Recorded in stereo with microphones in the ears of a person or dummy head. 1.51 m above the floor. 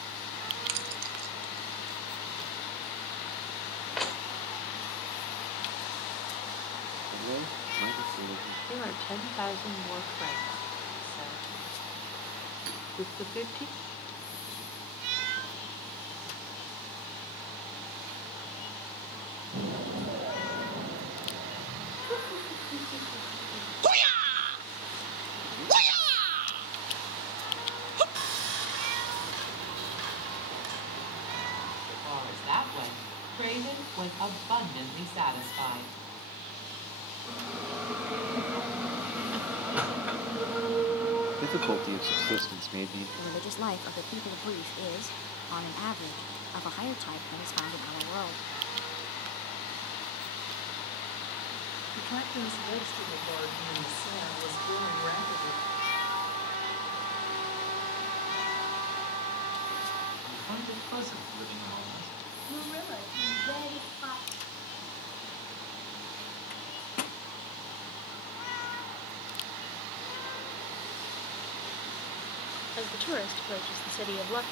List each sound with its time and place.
0.7 s keys jangling: 65° right (ahead or behind), 1.4 m; by 4.2 s centre (ahead or behind), 5 m
7.1 s a man speaking: 60° right (ahead or behind), 1.0 m
8.7 s a woman speaking: 10° left (ahead or behind), 1.3 m
12.7 s hammering: 85° right, 9 m
19.5 s an explosion: 50° right (ahead or behind), 5 m
22.0 s laughter: 5° right (ahead or behind), 7 m
23.8 s a shout: 45° right (ahead or behind), 0.8 m
28.1 s sawing: 70° right (ahead or behind), 3.5 m
31.9 s a woman speaking: 30° right (ahead or behind), 4.5 m
37.3 s a bell: 5° right (ahead or behind), 2.5 m
41.4 s a man speaking: 20° right (ahead or behind), 0.9 m
43.2 s a woman speaking: 70° left (ahead or behind), 0.5 m
52.0 s a woman speaking: 65° left (ahead or behind), 3 m
54.5 s a trumpet: 40° right (ahead or behind), 1.4 m
60.3 s a man speaking: 80° right, 5.5 m
62.5 s a woman speaking: 10° left (ahead or behind), 7.5 m
64.3 s dripping: 55° left (ahead or behind), 4 m
66.5 s a microwave: 50° left (ahead or behind), 0.6 m
72.8 s a woman speaking: 5° left (ahead or behind), 1.2 m